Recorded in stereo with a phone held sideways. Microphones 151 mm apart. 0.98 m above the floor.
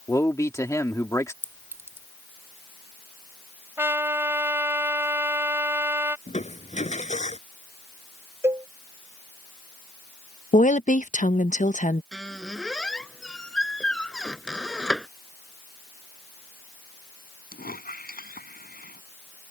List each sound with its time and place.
0.1 s a man speaking: 20° left (ahead or behind)
1.4 s a clink: 15° right (ahead or behind)
3.8 s a trumpet: 15° right (ahead or behind)
6.3 s crushing: 50° left (ahead or behind)
8.4 s a cowbell: 20° right (ahead or behind)
10.5 s a woman speaking: 55° left (ahead or behind)
12.1 s a squeak: 5° left (ahead or behind)
17.5 s a squeak: 85° left